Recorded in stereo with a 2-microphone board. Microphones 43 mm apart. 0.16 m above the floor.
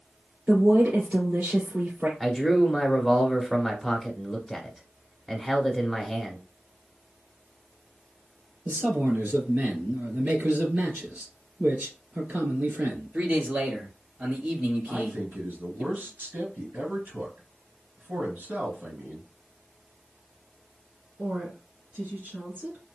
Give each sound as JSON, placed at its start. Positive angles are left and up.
{"t": 0.5, "sound": "a woman speaking", "side_deg": -40, "distance_m": 2.5}
{"t": 2.2, "sound": "a man speaking", "side_deg": 10, "distance_m": 1.1}
{"t": 8.7, "sound": "a man speaking", "side_deg": -40, "distance_m": 2.5}
{"t": 13.1, "sound": "a man speaking", "side_deg": -40, "distance_m": 3.0}
{"t": 14.9, "sound": "a man speaking", "side_deg": -45, "distance_m": 2.5}
{"t": 21.2, "sound": "a woman speaking", "side_deg": -45, "distance_m": 1.9}